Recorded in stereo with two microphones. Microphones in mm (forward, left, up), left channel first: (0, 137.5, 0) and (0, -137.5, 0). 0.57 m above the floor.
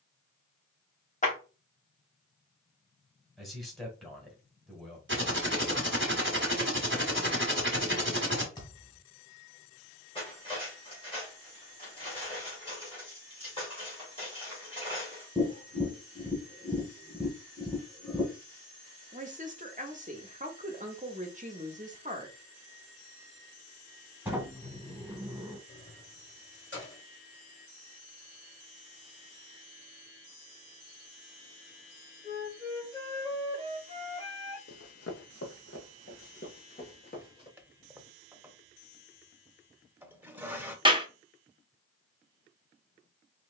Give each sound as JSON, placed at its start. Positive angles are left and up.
{"t": 1.2, "sound": "a clap", "side_deg": 25, "distance_m": 2.5}
{"t": 3.4, "sound": "a man speaking", "side_deg": 0, "distance_m": 1.9}
{"t": 5.1, "sound": "typing on a keyboard", "side_deg": -45, "distance_m": 1.4}
{"t": 8.6, "sound": "a thud", "side_deg": 15, "distance_m": 1.7}
{"t": 10.2, "sound": "cutlery clinking", "side_deg": 20, "distance_m": 3.0}
{"t": 15.3, "sound": "tapping", "side_deg": 5, "distance_m": 1.5}
{"t": 19.1, "sound": "a woman speaking", "side_deg": -25, "distance_m": 1.0}
{"t": 24.2, "sound": "a sliding door", "side_deg": -5, "distance_m": 1.7}
{"t": 25.7, "sound": "keys jangling", "side_deg": 45, "distance_m": 1.5}
{"t": 32.2, "sound": "a flute", "side_deg": 15, "distance_m": 2.5}
{"t": 34.7, "sound": "running footsteps", "side_deg": 55, "distance_m": 1.0}
{"t": 37.6, "sound": "a toilet flushing", "side_deg": -5, "distance_m": 0.7}
{"t": 40.9, "sound": "a clap", "side_deg": -20, "distance_m": 0.6}